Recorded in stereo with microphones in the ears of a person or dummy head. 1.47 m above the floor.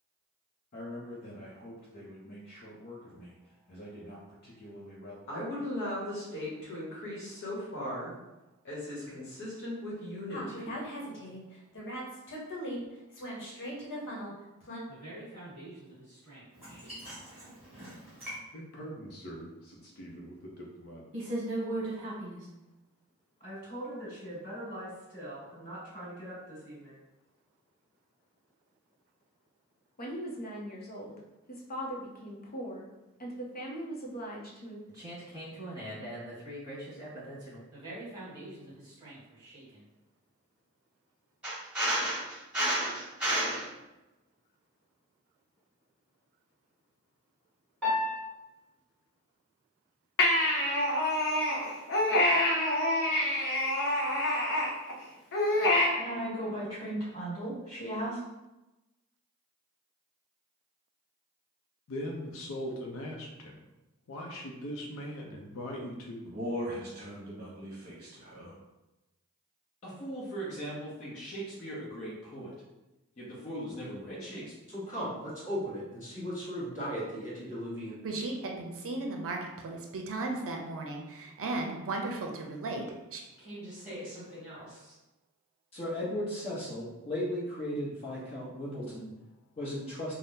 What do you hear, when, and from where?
0.7 s a man speaking: 45° left (ahead or behind), 0.7 m
5.3 s a woman speaking: 55° left (ahead or behind), 1.0 m
10.3 s a woman speaking: 70° left (ahead or behind), 0.9 m
14.9 s a man speaking: 35° left (ahead or behind), 1.6 m
16.5 s chewing: 10° right (ahead or behind), 1.2 m
18.5 s a man speaking: 55° left (ahead or behind), 0.7 m
21.1 s a woman speaking: 45° right (ahead or behind), 0.8 m
23.4 s a woman speaking: 25° left (ahead or behind), 1.8 m
30.0 s a woman speaking: 45° left (ahead or behind), 0.7 m
34.9 s a man speaking: 20° right (ahead or behind), 1.7 m
37.7 s a man speaking: 15° right (ahead or behind), 1.5 m
41.4 s a drill: 5° right (ahead or behind), 1.5 m
47.8 s a piano: 5° left (ahead or behind), 1.2 m
50.2 s a baby crying: 65° left (ahead or behind), 0.7 m
56.0 s a woman speaking: 40° left (ahead or behind), 1.5 m
61.9 s a man speaking: 70° left (ahead or behind), 0.6 m
66.2 s a man speaking: 35° right (ahead or behind), 0.8 m
69.8 s a man speaking: 40° left (ahead or behind), 0.7 m
74.7 s a man speaking: 30° left (ahead or behind), 1.6 m
78.0 s a woman speaking: 65° right (ahead or behind), 0.5 m
83.3 s a woman speaking: 10° right (ahead or behind), 1.3 m
85.7 s a man speaking: 30° left (ahead or behind), 0.9 m